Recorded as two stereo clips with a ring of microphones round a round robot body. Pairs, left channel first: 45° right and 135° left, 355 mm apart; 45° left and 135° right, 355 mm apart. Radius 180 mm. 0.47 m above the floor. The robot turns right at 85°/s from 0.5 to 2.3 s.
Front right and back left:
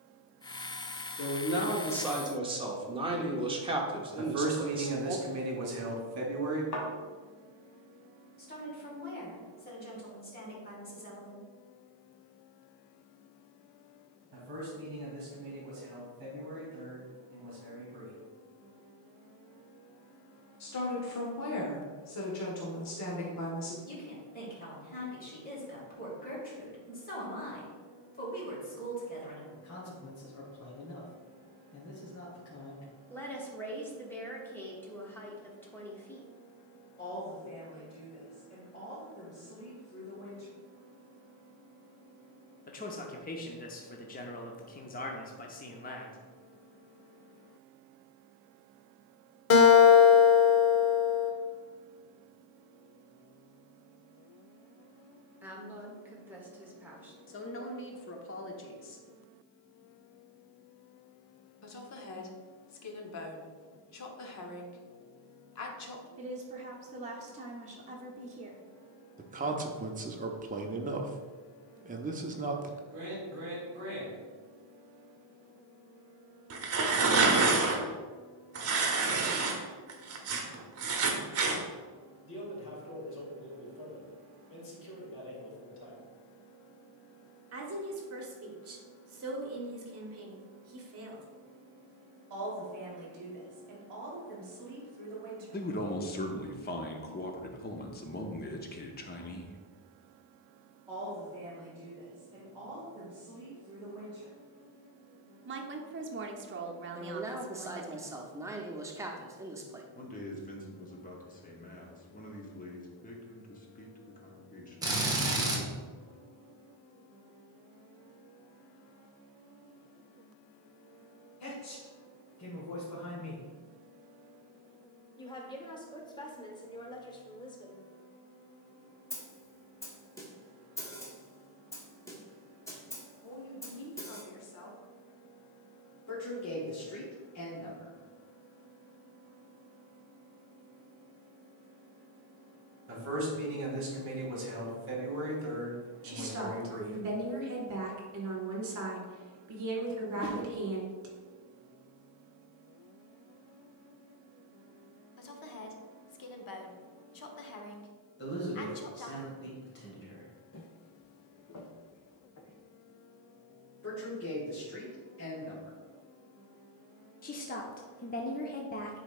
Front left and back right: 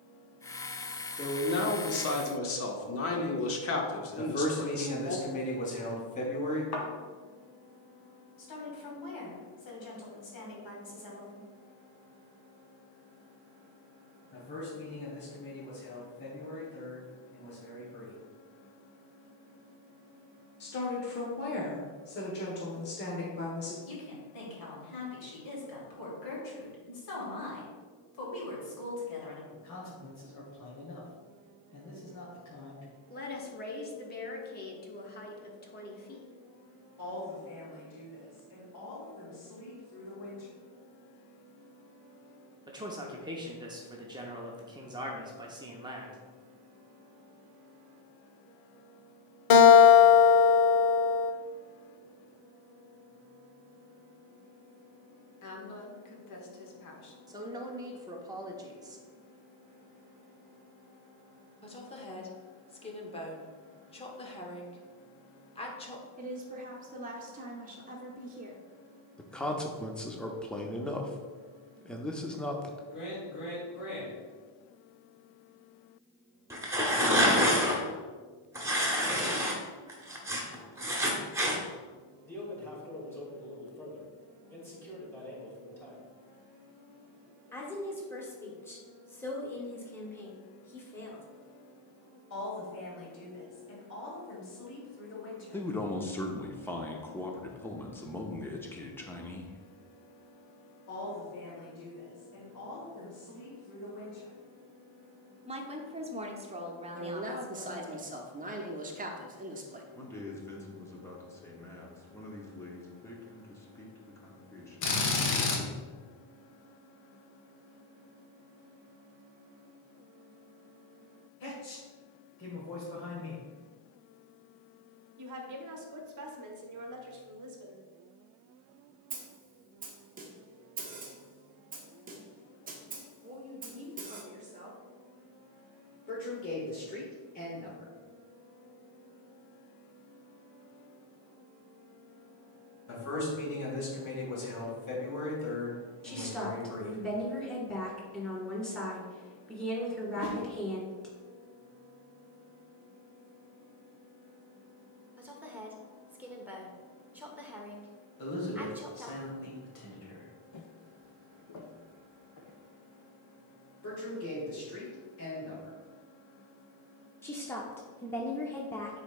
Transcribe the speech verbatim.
So we now decide to ourselves, nine English captives. The first meeting of this committee was held February. Started from where? Said a gentleman standing by Missus Evelyn. The first meeting of this committee was held February third and was very brief. Started from where? Said a gentleman standing by Missus You can't think how happy she is about poor Gertrude, and so am I. For we were at school together and... Consequences are plain enough, and this is not the time to... Let us raise the barricade to a height of twenty feet. All the family do this, and all of them sleep through the winter. A choice occupation this for the general of the king's armies by sea and land. Amla confessed his passion, so no need for apologies. Cut off the head, skin and bone, chop the herring, add chop... It is perhaps the last time I shall ever be here. The consequences are plain enough, and this is not the... Grant, grant, grant. The open half door was opened a little further, and secured at that angle from the time. As in his first speech, so in his campaign, he failed. All the family do this, and all of them sleep through the winter. They would almost certainly find cooperative elements among the educated Chinese. All the family do this, and all of them sleep through the winter. Mike went for his morning stroll around the office. Besides myself, nine English captives in this place. One day, as Vincent was about to say mass, one of these ladies begged him to speak to the congregation. Etch! Give him a voice behind me. You have given us good specimens in your letters from Lisbon. Won't you keep from yourself? Bertram gave the street and number. The first meeting of this committee was held February third. She stopped, bending her head back and on one side, began with her rapid hand. Elizabeth silently attended her. Bertram gave the street and number. She stopped, and bending her head back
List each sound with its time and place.
1.2 s a man speaking: 30° right, 1.1 m; by 5.2 s 65° left, 1.1 m
4.2 s a man speaking: 110° left, 1.0 m
6.7 s a thud: straight ahead, 1.7 m
8.4 s a woman speaking: 20° left, 3 m
14.3 s a man speaking: 105° left, 3 m
20.6 s a woman speaking: 10° right, 1.2 m
23.9 s a woman speaking: 20° left, 3 m
29.5 s a man speaking: 5° left, 2.0 m
33.1 s a woman speaking: 30° left, 1.1 m
37.0 s a woman speaking: 25° left, 3 m
42.7 s a man speaking: 70° right, 0.7 m
49.5 s a guitar: 10° left, 0.7 m
55.4 s a woman speaking: 50° left, 1.4 m
57.3 s a woman speaking: 65° right, 1.0 m
61.6 s a woman speaking: 25° right, 1.1 m
66.2 s a woman speaking: 175° right, 0.9 m
69.2 s a man speaking: 130° left, 0.7 m
72.9 s a man speaking: 90° left, 3 m
76.5 s tearing paper: 145° left, 1.1 m
82.2 s a man speaking: 40° right, 2.5 m
87.5 s a woman speaking: 125° left, 1.5 m
92.3 s a woman speaking: 100° left, 2.5 m
95.5 s a man speaking: 30° right, 0.7 m
100.9 s a woman speaking: 60° left, 2.5 m
105.5 s a woman speaking: 165° left, 0.8 m
107.0 s a man speaking: 155° right, 0.8 m
110.0 s a man speaking: 25° right, 1.1 m
114.8 s a drill: 60° left, 1.3 m
121.4 s a man speaking: 10° right, 1.8 m
125.2 s a woman speaking: 120° right, 1.2 m
129.1 s a snare drum: 115° right, 1.1 m
133.2 s a woman speaking: 65° right, 1.3 m
136.1 s a man speaking: 15° right, 1.4 m
142.9 s a man speaking: 80° left, 3 m
146.0 s a woman speaking: 130° left, 1.9 m
150.1 s a whoosh: 30° left, 1.8 m
155.2 s a woman speaking: 50° right, 1.1 m
158.2 s a man speaking: 15° left, 2.5 m
160.5 s footsteps: 5° left, 0.9 m; by 162.6 s straight ahead, 2 m
163.8 s a man speaking: 5° left, 2.5 m
167.2 s a woman speaking: 30° right, 0.7 m